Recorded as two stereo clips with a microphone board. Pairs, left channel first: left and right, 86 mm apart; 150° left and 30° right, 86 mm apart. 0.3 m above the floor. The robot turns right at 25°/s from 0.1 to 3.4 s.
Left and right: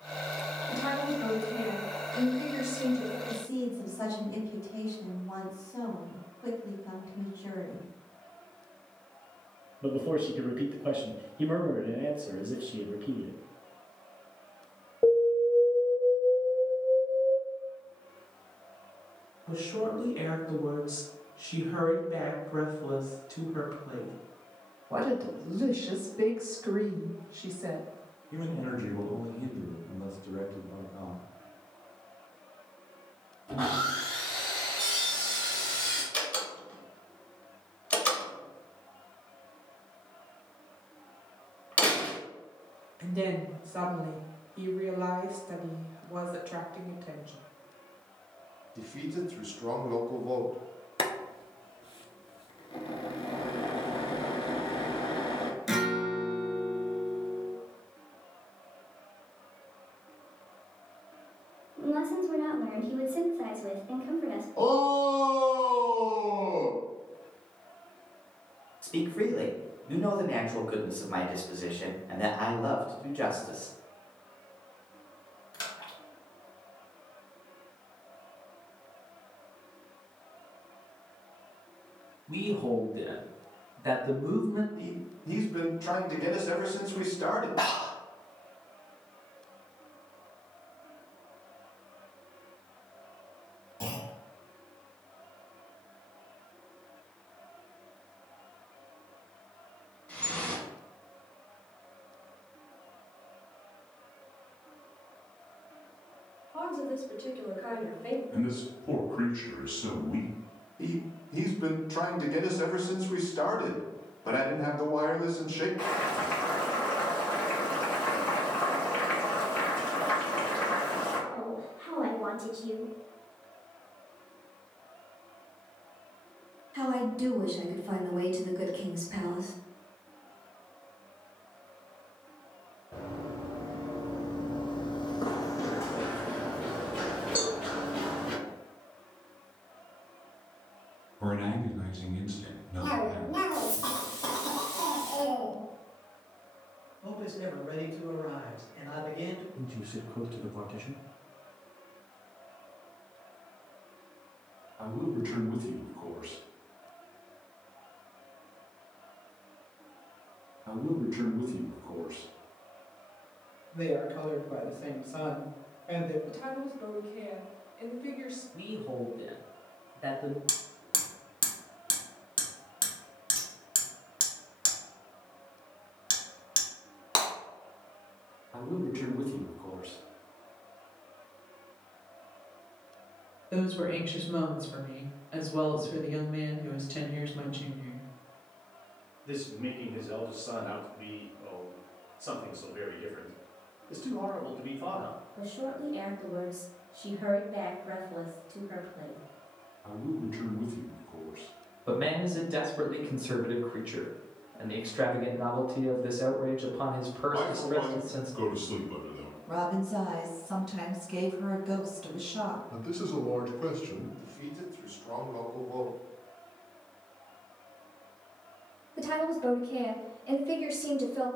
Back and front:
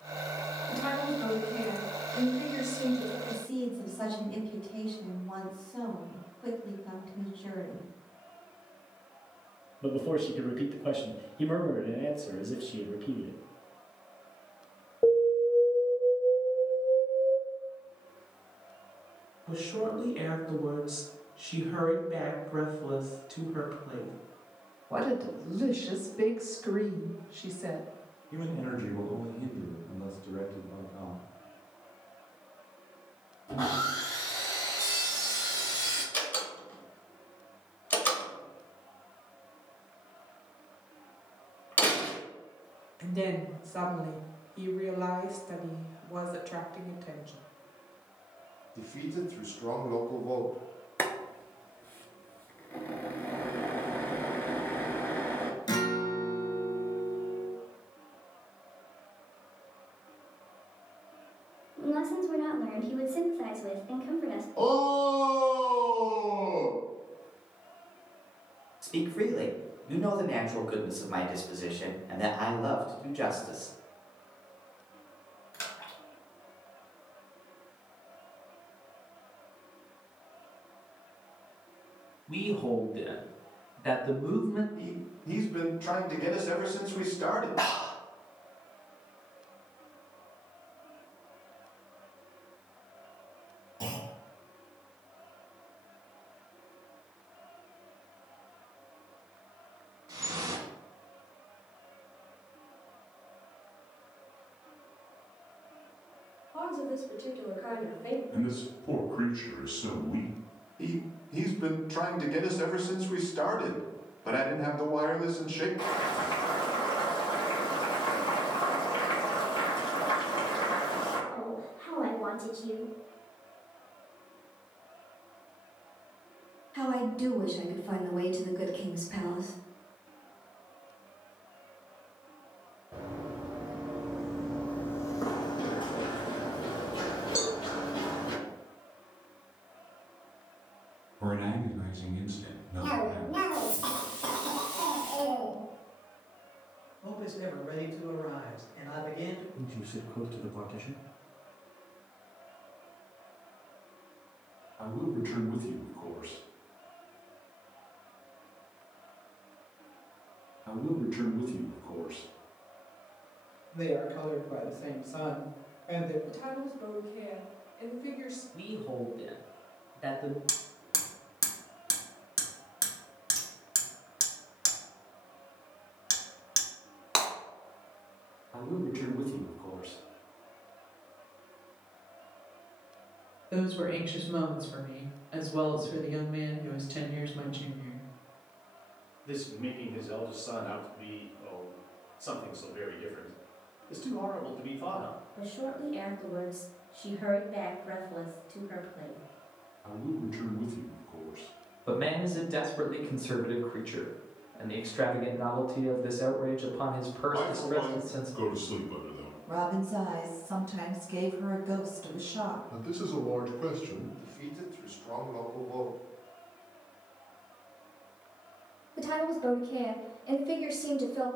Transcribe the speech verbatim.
The time was both here, and the greater strength that the seeds of such an imputation once sown quickly found maturity. But before she could repeat the question, he murmured an answer as if she had repeated it. But shortly afterwards, she hurried back breathless to her plate. What a delicious big scream, she said. Human energy will only hinder unless directed by God. And then, suddenly, he realized that he was attracting attention. Defeated through strong local vote. When lessons were not learned, he would sympathize with and comfort us. Oh! Speak freely. You know the natural goodness of my disposition, and that I love to do justice. We hold then that the movement... He, he's been trying to get us ever since we started. Hogs of this particular kind are faint. And this poor creature is so weak. He, he's been trying to get us ever since we started, but I didn't have the wireless and shake. Oh, how I wanted you. How I do wish I could find the way to the good king's palace. Or an agonizing instinct. No, no, no. Hope is never ready to arise, and I began to... Did you sit close to the partition? I will return with you, of course. I will return with you, of course. They are colored by the same sun, and the titles go can, and the figures... We hold then that the... I will return with you, of course. Those were anxious moments for me, as well as for the young man who was ten years my junior. This making his eldest son out to be, oh, something so very different, is too horrible to be thought of. But shortly afterwards, she hurried back breathless to her plate. I will return with you, of course. But man is a desperately conservative creature, and the extravagant novelty of this outrage upon his purse distressed his sense. Go to sleep under them. Robin's eyes sometimes gave her a ghost of a shock. But this is a large question. Defeated through strong local vote. The title was Baudelaire, and figures seemed to fill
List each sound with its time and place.
0.7 s a woman speaking: 70° left, 1.5 m; by 3.2 s 130° left, 1.5 m
3.3 s a woman speaking: 75° left, 1.8 m; by 7.9 s 80° left, 1.8 m
9.8 s a man speaking: 130° right, 1.0 m
15.0 s an alarm: 150° left, 0.8 m
19.5 s a woman speaking: 55° left, 1.7 m
24.9 s a woman speaking: 110° right, 0.9 m
28.3 s a man speaking: 115° left, 1.1 m
33.5 s sawing: 165° left, 1.5 m
36.1 s a door slam: 130° left, 0.7 m
43.0 s a woman speaking: 120° right, 0.9 m
48.8 s a man speaking: straight behind, 1.2 m
51.0 s boiling: 85° left, 0.6 m
55.7 s a guitar: 175° right, 0.7 m
61.8 s a woman speaking: 95° right, 0.9 m
64.6 s a shout: 85° left, 2.0 m
68.8 s a man speaking: 50° left, 1.3 m
75.5 s a splash: 105° left, 1.0 m
82.3 s a man speaking: 135° right, 1.6 m
84.8 s a man speaking: 95° left, 1.5 m
87.6 s breathing: 110° left, 0.9 m
93.8 s a clunk: 140° left, 1.8 m
100.1 s dripping: 15° left, 0.8 m
106.5 s a woman speaking: 135° left, 1.3 m
108.3 s a man speaking: 155° left, 1.5 m
110.8 s a man speaking: 70° left, 1.5 m
115.8 s boiling: 160° left, 2.0 m
121.3 s a woman speaking: 160° right, 1.6 m
126.7 s a woman speaking: 140° right, 1.9 m
132.9 s running footsteps: 35° left, 1.4 m; by 138.3 s straight behind, 2 m
137.3 s a cowbell: 160° right, 1.9 m
141.2 s a man speaking: 15° left, 1.8 m
142.8 s a cough: 80° left, 1.2 m
147.0 s a man speaking: 135° left, 1.9 m
149.6 s a man speaking: 160° right, 1.0 m
154.8 s a man speaking: 160° right, 1.9 m
160.7 s a man speaking: 130° right, 1.8 m
163.7 s a woman speaking: 140° left, 1.1 m
166.3 s a woman speaking: 155° left, 1.4 m
168.5 s a man speaking: 135° right, 1.3 m
170.5 s hammering: 110° left, 1.0 m
177.2 s breaking glass: 70° left, 1.4 m
178.5 s a man speaking: 115° left, 1.3 m
183.5 s a woman speaking: 30° left, 1.2 m
189.2 s a man speaking: 145° right, 1.7 m
195.4 s a woman speaking: 130° right, 2.0 m
199.8 s a man speaking: 40° left, 1.7 m
201.9 s a man speaking: 145° right, 1.4 m
207.3 s a man speaking: 145° left, 1.8 m
209.5 s a woman speaking: 5° right, 1.3 m
212.7 s a man speaking: 25° left, 0.9 m
214.2 s a man speaking: 75° left, 1.5 m
219.0 s a woman speaking: 140° left, 1.6 m